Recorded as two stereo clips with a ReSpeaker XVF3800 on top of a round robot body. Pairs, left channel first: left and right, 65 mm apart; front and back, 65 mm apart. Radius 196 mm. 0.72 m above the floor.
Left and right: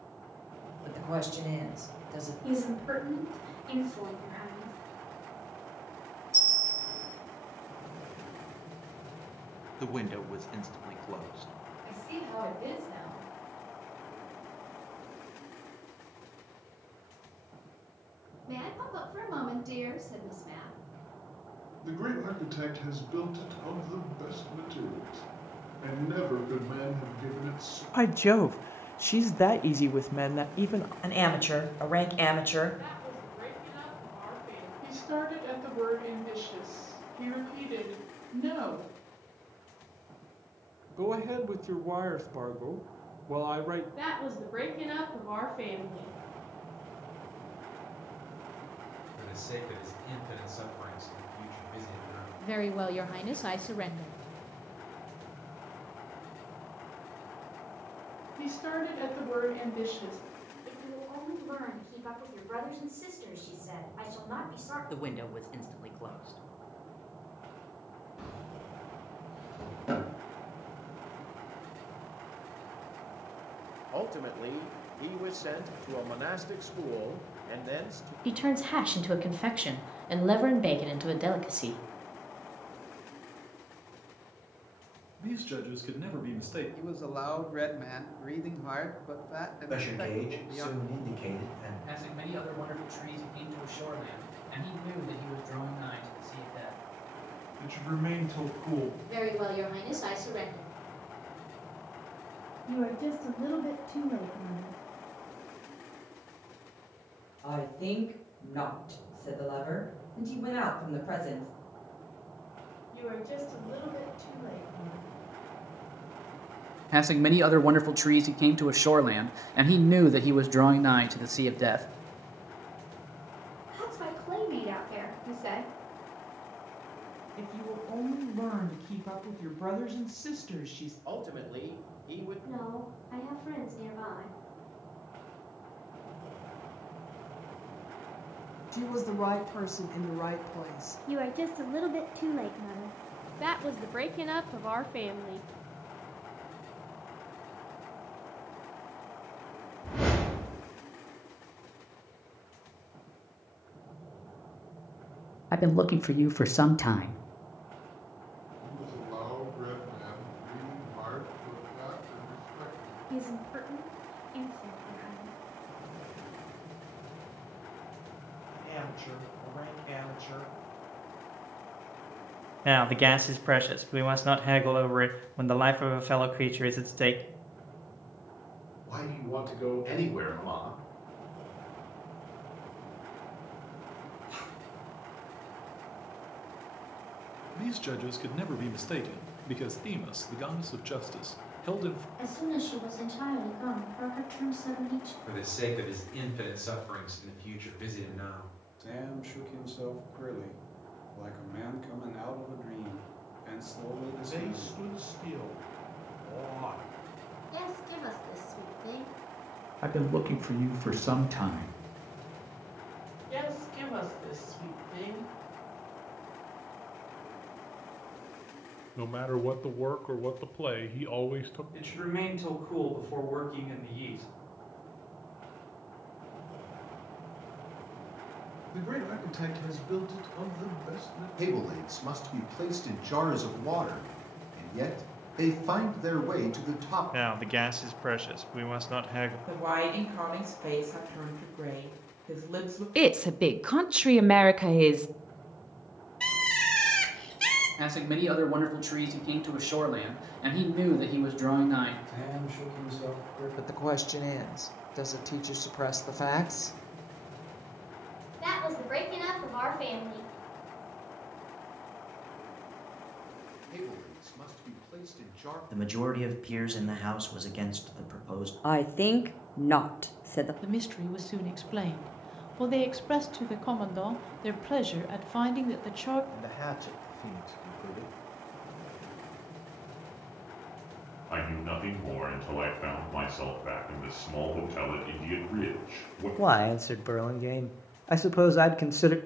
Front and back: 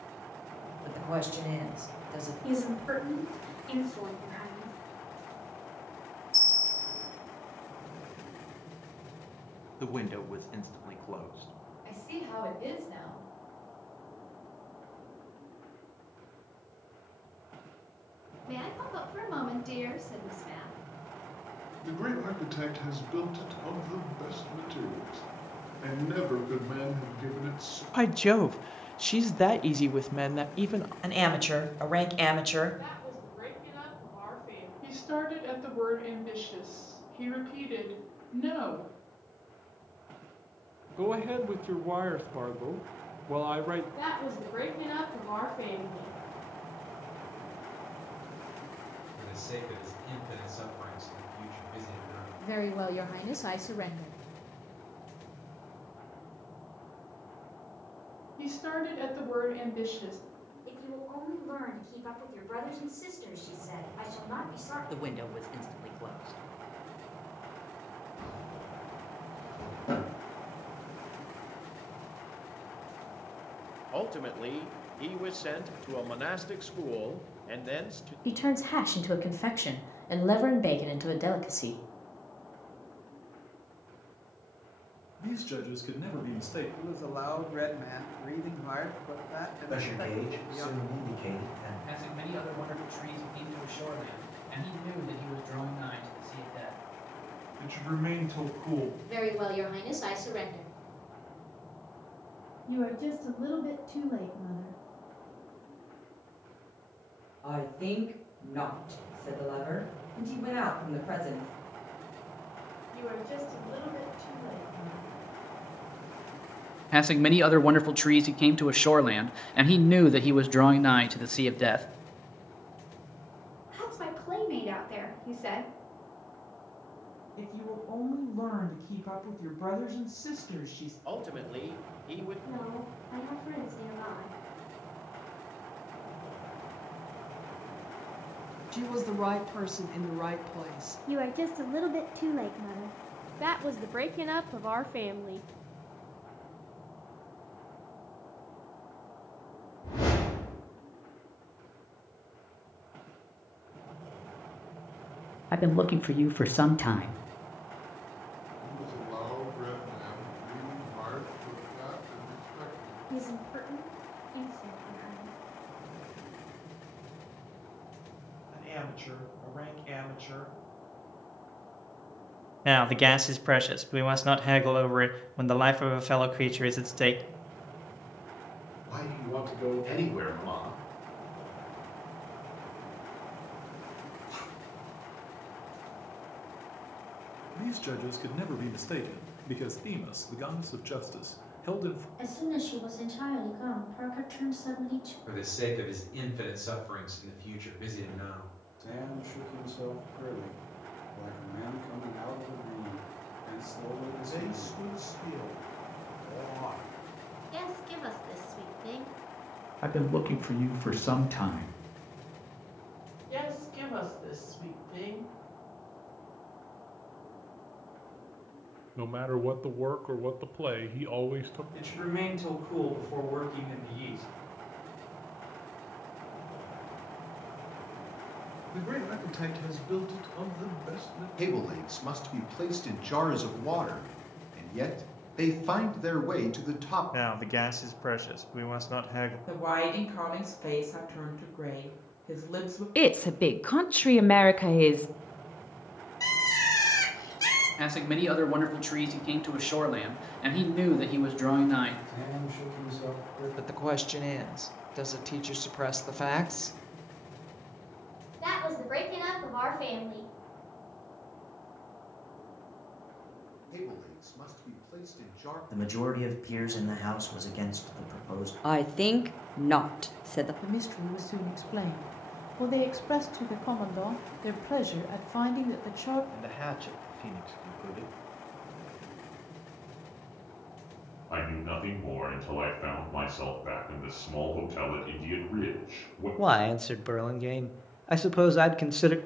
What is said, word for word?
But the question is, does it... Is important insulate your hive? The window was instantly closed. I see how it is now. May I pop up for a moment, dear? Said Miss Mapp. The great architect has built it of the best materials, and never could man have given it so... By Jove, she's that easy with men that even... An amateur, a rank amateur. That was breaking up our faith. He started at the word ambitious. He repeated, no. Go ahead with your wire, Spargo, while I write... That was the breaking up of our family. For the sake of his infinite sufferings in the future, visit her. Very well, Your Highness, I surrender. He started at the word ambitious. If you will only learn to keep up with your brothers and sisters, she said, I shall not be sorry. The window was instantly closed. Ultimately, he was sent to a monastic school, and thence to... He turns hash into a confection, and liver and bacon into a delicacy. These judges could never be mistaken. He was a loud, red man, breathing hard, but that... Pressure gauge soon indicated and... Passing many other wonderful trees, he came to a shoreland, and he knew that he was drawing nigh to the Sea of Death. It should remain till cool. Very well, Your Highness, I surrender. You are just a little bit too late, Mother. I think not, said the lover, and he went out from the presence. You are just a little bit too late, Mother. Passing many other wonderful trees, he came to a shoreland, and he knew that he was drawing nigh to the Sea of Death. That's my playmate out there, he said. If you will only learn to keep up with your brothers and sisters, she's... Ultimately, he would... No, I have friends nearby. She was the right person in the right place. You are just a little bit too late, Mother. That was the breaking up of our family. I've been looking for you for some time. He was a loud, red man, breathing hard, but fat and respectable. He is impertinent, insolent, Your Highness. An amateur, a rank amateur. Now, the gas is precious. We must not haggle over it when the life of a fellow creature is at stake. Why do you want to go anywhere, Mamma? These judges could never be mistaken, because Themis, the goddess of justice, held in... As soon as she was entirely gone, Parker turned suddenly to... For the sake of his infinite sufferings in the future, visit him now. Sam shook himself queerly, like a man coming out of a dream, and slowly dismounted. They stood still, all-eyed. Yes, give us this sweet thing. I've been looking for you for some time. Yes, give us this sweet thing. No matter what the work or what the play, he always took... It should remain till cool before working in the yeast. The great architect has built it of the best materials. Table legs must be placed in jars of water, and yet they find their way to the top. Now, the gas is precious. We must not haggle. The white in Carling's face had turned to grey. His lips were... It's a big country, America is... Passing many other wonderful trees, he came to a shoreland, and he knew that he was drawing nigh. Sam shook himself queerly. But the question is, does a teacher suppress the facts? That was the breaking up of our family. Table legs must be placed in jar... The majority of peers in the House was against the proposed... I think not, said the... The mystery was soon explained, for they expressed to the Commandant their pleasure at finding that the chart... And the hatchet, the Phoenix concluded. I knew nothing more until I found myself back in this small hotel at Indian Ridge. What... Why, answered Burlingame, I suppose I'd consider...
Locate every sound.
0.8 s a woman speaking: 130° right, 1.6 m; by 2.3 s 105° right, 2.5 m
2.4 s a woman speaking: 85° right, 3 m
6.3 s a bell: 50° right, 3 m
9.8 s a woman speaking: 20° left, 0.9 m
11.8 s a woman speaking: 50° right, 3.5 m
18.5 s a woman speaking: 85° right, 2.5 m
21.8 s a man speaking: 95° right, 2 m
27.9 s a woman speaking: 75° left, 0.5 m
31.0 s a man speaking: 85° left, 1.1 m
32.8 s a woman speaking: 30° right, 3.5 m
34.8 s a woman speaking: 70° right, 2.5 m
41.0 s a man speaking: 120° right, 0.8 m
44.0 s a woman speaking: 5° right, 1.7 m
49.2 s a man speaking: 40° left, 3 m
52.4 s a woman speaking: 20° left, 0.6 m
58.4 s a woman speaking: 35° left, 1.9 m
60.6 s a woman speaking: 35° right, 3.5 m
64.9 s a woman speaking: 55° left, 1.0 m
68.2 s a drawer: 5° right, 2.5 m
73.9 s a man speaking: 75° right, 0.9 m
78.2 s a woman speaking: 20° right, 1.2 m
85.2 s a man speaking: 35° right, 1.8 m
86.8 s a man speaking: 25° left, 1.1 m
89.7 s a man speaking: 10° left, 4 m
91.8 s a man speaking: 65° right, 4 m
97.6 s a man speaking: 125° right, 2 m
99.0 s a woman speaking: 85° right, 3 m
102.7 s a woman speaking: 35° left, 1.0 m
107.4 s a woman speaking: 55° left, 3 m
112.9 s a woman speaking: 45° left, 3 m
116.9 s a man speaking: 75° right, 0.6 m
123.7 s a woman speaking: 65° right, 3.5 m
127.4 s a woman speaking: 5° right, 1.3 m
131.1 s a man speaking: 100° right, 1.3 m
132.4 s a woman speaking: 15° left, 3 m
138.7 s a woman speaking: 105° left, 0.9 m
141.1 s a woman speaking: 140° right, 0.6 m
143.4 s a woman speaking: 145° right, 0.5 m
149.8 s a whoosh: 10° left, 0.6 m
155.5 s a man speaking: 50° left, 0.6 m
158.6 s a man speaking: 90° right, 2.5 m
163.1 s a woman speaking: 20° right, 1.3 m
168.5 s a man speaking: 65° left, 1.3 m
172.7 s a man speaking: 110° right, 0.7 m
178.9 s a man speaking: 45° left, 2.5 m
184.3 s a zipper: 25° right, 3 m
187.6 s a man speaking: 20° left, 0.9 m
192.2 s a woman speaking: 25° left, 4 m
195.3 s a man speaking: 20° left, 3 m
198.8 s a man speaking: 5° right, 2 m
204.2 s a man speaking: 20° right, 1.2 m
207.5 s a woman speaking: 75° left, 1.6 m
209.8 s a man speaking: 50° right, 1.3 m
213.3 s a woman speaking: 20° left, 4 m
219.0 s a man speaking: 140° left, 0.6 m
221.7 s a man speaking: 30° left, 2.5 m
228.7 s a man speaking: 105° right, 2 m
231.4 s a man speaking: 75° right, 1.6 m
237.1 s a man speaking: 15° right, 0.6 m
239.5 s a woman speaking: 40° right, 1.4 m
242.9 s a woman speaking: 35° right, 0.6 m
246.2 s a bird: 15° left, 1.1 m
247.8 s a man speaking: 80° right, 1.4 m
252.1 s a man speaking: straight ahead, 3.5 m
253.6 s a woman speaking: 85° left, 0.7 m
258.4 s a woman speaking: 5° left, 4.5 m
263.7 s a man speaking: 15° right, 1.9 m
265.7 s a man speaking: 15° right, 1.3 m
268.6 s a woman speaking: 75° left, 0.6 m
270.6 s a woman speaking: 10° left, 0.9 m
276.3 s a man speaking: 70° left, 1.1 m
281.3 s a man speaking: 20° left, 1.9 m
286.4 s a man speaking: 80° left, 0.6 m